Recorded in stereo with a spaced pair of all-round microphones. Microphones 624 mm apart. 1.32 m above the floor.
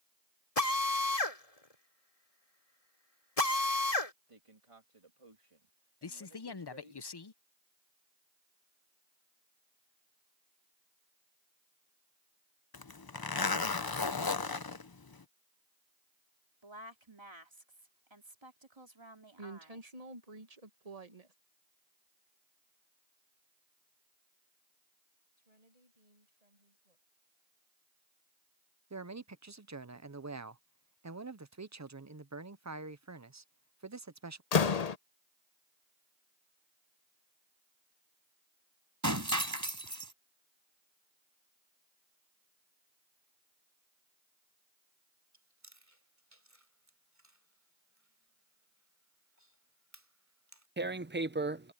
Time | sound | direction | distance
0.6 | a drill | 65° left (ahead or behind) | ?
4.3 | a man speaking | 55° right (ahead or behind) | ?
6.0 | a man speaking | 40° left (ahead or behind) | ?
12.7 | a zipper | 35° left (ahead or behind) | ?
16.6 | a woman speaking | 45° right (ahead or behind) | ?
19.4 | a woman speaking | 75° right (ahead or behind) | ?
25.4 | a woman speaking | 90° right | ?
28.9 | a man speaking | 25° right (ahead or behind) | ?
34.5 | a door slam | 80° left | ?
39.0 | breaking glass | 30° right (ahead or behind) | ?
45.3 | chewing | 25° right (ahead or behind) | ?
50.8 | tearing paper | 20° right (ahead or behind) | ?